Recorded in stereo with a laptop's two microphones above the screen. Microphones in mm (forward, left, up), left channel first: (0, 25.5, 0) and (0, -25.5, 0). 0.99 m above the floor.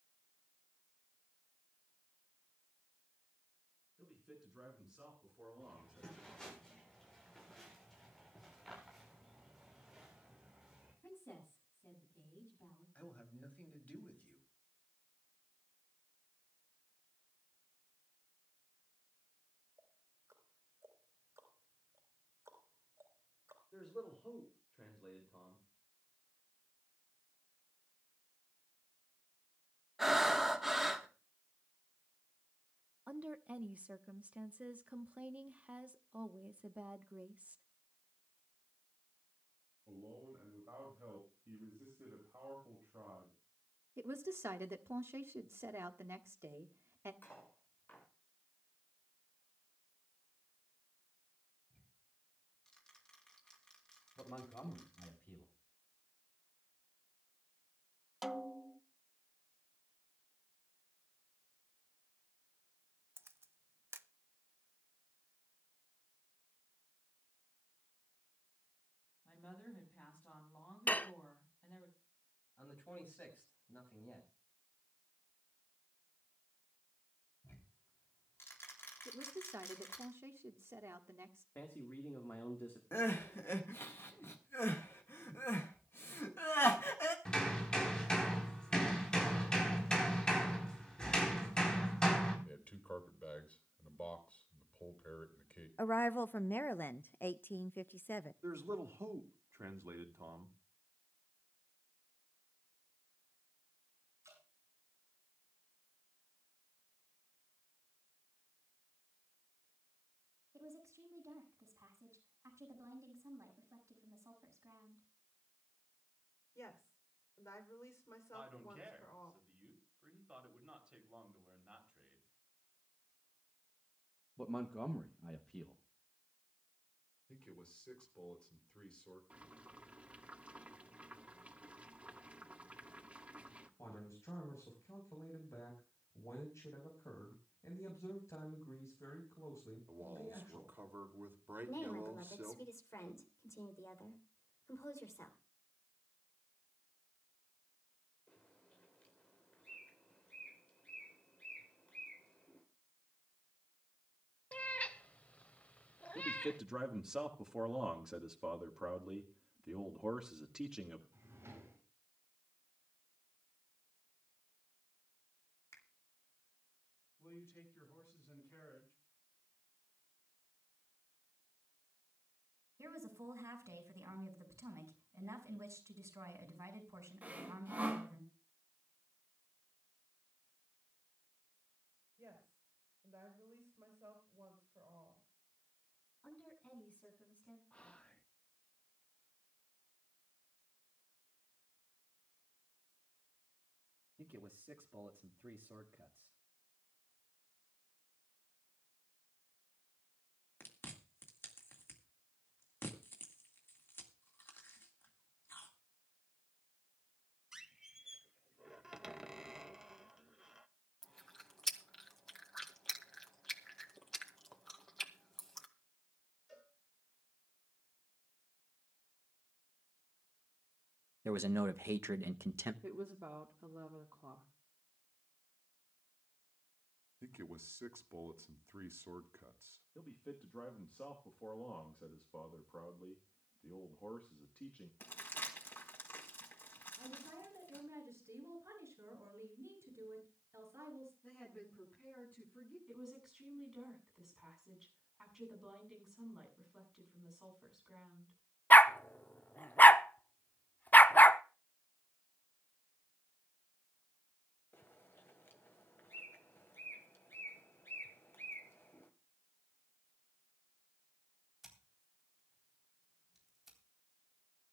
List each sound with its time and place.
4.0 s a man speaking: 5° right (ahead or behind), 9.5 m; by 6.6 s 20° right (ahead or behind), 8.5 m
5.6 s footsteps: 20° left (ahead or behind), 8 m; by 10.9 s 10° right (ahead or behind), 8 m
11.0 s a woman speaking: 55° left (ahead or behind), 8 m
12.9 s a man speaking: 30° left (ahead or behind), 3 m
19.8 s ticking: 75° right (ahead or behind), 4.5 m
23.7 s a man speaking: 15° left (ahead or behind), 3 m
30.0 s breathing: 5° right (ahead or behind), 1.3 m
33.1 s a woman speaking: 30° right (ahead or behind), 1.0 m
39.9 s a man speaking: 50° right (ahead or behind), 5.5 m
44.0 s a woman speaking: 60° right (ahead or behind), 1.4 m
47.2 s cutlery clinking: 40° left (ahead or behind), 6 m
51.7 s ticking: 15° left (ahead or behind), 3 m
54.2 s a man speaking: 45° left (ahead or behind), 5 m
58.2 s a snare drum: 5° right (ahead or behind), 0.9 m
63.2 s a camera shutter: 55° right (ahead or behind), 0.5 m
69.2 s a woman speaking: 35° left (ahead or behind), 6 m
70.9 s dishes clattering: 30° left (ahead or behind), 0.5 m
72.6 s a man speaking: 40° left (ahead or behind), 6 m
77.4 s ticking: 60° left (ahead or behind), 3.5 m
79.0 s a woman speaking: 60° right (ahead or behind), 1.4 m
81.5 s a man speaking: 45° left (ahead or behind), 1.7 m
82.9 s crying: 55° left (ahead or behind), 1.8 m
87.2 s hammering: 15° left (ahead or behind), 4 m
92.5 s a man speaking: 25° left (ahead or behind), 3.5 m
95.8 s a woman speaking: 40° left (ahead or behind), 0.5 m
98.4 s a man speaking: 70° right (ahead or behind), 1.9 m
104.2 s dripping: 70° right (ahead or behind), 10 m
110.5 s a woman speaking: 80° right, 7 m
116.5 s a woman speaking: 80° left, 3.5 m
118.3 s a man speaking: 20° right (ahead or behind), 3 m
124.4 s a man speaking: 10° left (ahead or behind), 0.8 m
127.3 s a man speaking: 20° left (ahead or behind), 3 m
129.3 s boiling: 30° right (ahead or behind), 2 m
133.8 s a man speaking: 80° left, 5 m
139.9 s a man speaking: 50° right (ahead or behind), 2.5 m
141.7 s a woman speaking: 75° left (ahead or behind), 3 m
148.3 s a bird: 30° left (ahead or behind), 3.5 m
154.5 s a cat meowing: 30° left (ahead or behind), 0.9 m
156.2 s a man speaking: 10° right (ahead or behind), 1.7 m
161.1 s a drawer: 55° right (ahead or behind), 8.5 m
165.7 s a finger snap: 85° left, 2.5 m
167.2 s a man speaking: 60° left (ahead or behind), 6.5 m
172.8 s a woman speaking: 80° right, 5 m
177.2 s sawing: 35° right (ahead or behind), 3 m
182.2 s a woman speaking: 70° right (ahead or behind), 4 m
186.2 s a woman speaking: 30° left (ahead or behind), 8 m
187.7 s whispering: 25° left (ahead or behind), 0.6 m
194.2 s a man speaking: 60° right (ahead or behind), 1.8 m
200.6 s chewing: 50° left (ahead or behind), 1.9 m
207.5 s a squeak: 10° right (ahead or behind), 0.9 m
211.0 s chewing: 10° left (ahead or behind), 1.9 m
216.5 s a cowbell: 10° left (ahead or behind), 9.5 m
221.2 s a man speaking: 65° right (ahead or behind), 0.7 m
222.8 s a woman speaking: 60° right (ahead or behind), 1.3 m
227.2 s a man speaking: 60° right (ahead or behind), 1.4 m
229.9 s a man speaking: 30° left (ahead or behind), 1.3 m
235.0 s crumpling: 50° left (ahead or behind), 4.5 m
237.0 s a woman speaking: 65° right (ahead or behind), 8.5 m
241.2 s a woman speaking: 35° left (ahead or behind), 8.5 m
242.9 s a woman speaking: 5° right (ahead or behind), 8 m
248.7 s a dog barking: 40° left (ahead or behind), 0.6 m
254.7 s a bird: 50° left (ahead or behind), 1.4 m
261.6 s scissors: 5° right (ahead or behind), 3.5 m